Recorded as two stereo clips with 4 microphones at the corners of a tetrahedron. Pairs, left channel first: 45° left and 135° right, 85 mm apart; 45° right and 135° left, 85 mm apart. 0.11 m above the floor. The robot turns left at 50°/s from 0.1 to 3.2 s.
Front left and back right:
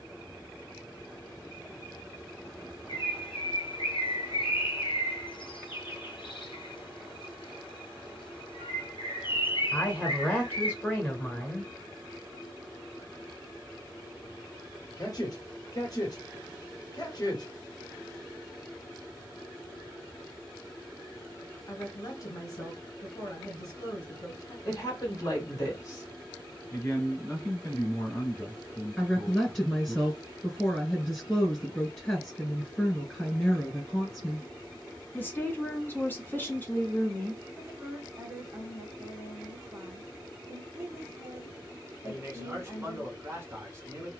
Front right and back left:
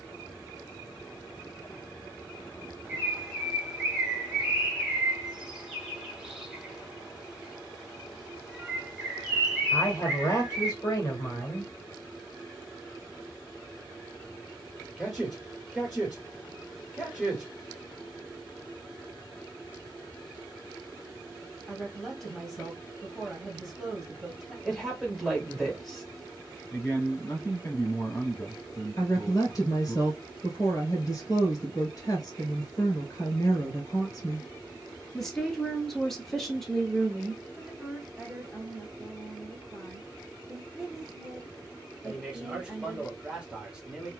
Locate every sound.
2.9 s a bird: 65° left, 1.6 m; by 10.7 s 50° left, 1.6 m
9.7 s a man speaking: 15° right, 1.6 m
15.0 s a man speaking: 45° left, 1.7 m
21.7 s a woman speaking: 40° left, 2 m
24.6 s a woman speaking: 40° left, 2 m
26.7 s a man speaking: straight ahead, 1.9 m
29.0 s a woman speaking: 30° right, 2 m
35.1 s a woman speaking: 35° left, 1.1 m
37.6 s a woman speaking: 155° right, 1.2 m
42.0 s a man speaking: 155° right, 1.5 m